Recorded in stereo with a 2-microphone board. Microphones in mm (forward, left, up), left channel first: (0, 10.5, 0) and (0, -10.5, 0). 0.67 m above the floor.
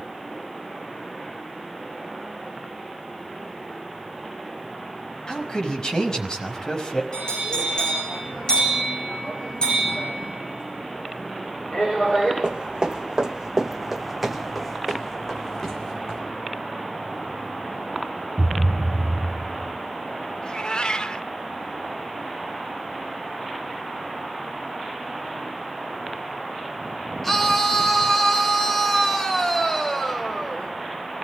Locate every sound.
5.3 s a man speaking: 35° left (ahead or behind), 5 m
7.1 s a bell: 50° left (ahead or behind), 9 m
12.4 s footsteps: 50° right (ahead or behind), 2.5 m; by 16.2 s 25° left (ahead or behind), 3.5 m
18.4 s a thud: 80° left, 3.5 m
20.4 s a cat meowing: 45° left (ahead or behind), 0.8 m
27.2 s a scream: 10° left (ahead or behind), 3 m